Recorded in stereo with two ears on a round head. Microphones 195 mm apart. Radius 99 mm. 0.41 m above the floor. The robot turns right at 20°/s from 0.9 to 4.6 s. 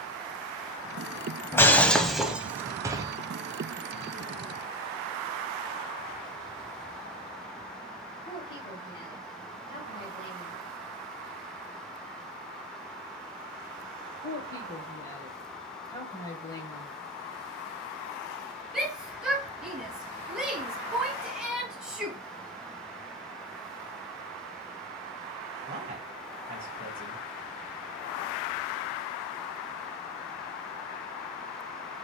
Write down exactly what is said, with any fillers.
Poor people, he added. How can I blame them? Mister Penis, please point and shoot. Why? Asked Betsy.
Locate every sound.
1.5 s breaking glass: 170° left, 0.6 m; by 3.1 s 160° right, 0.6 m
8.2 s a woman speaking: 25° left (ahead or behind), 3 m
14.2 s a woman speaking: 15° left (ahead or behind), 2.0 m
18.7 s a shout: 5° right (ahead or behind), 1.6 m
25.7 s a man speaking: 30° right (ahead or behind), 1.5 m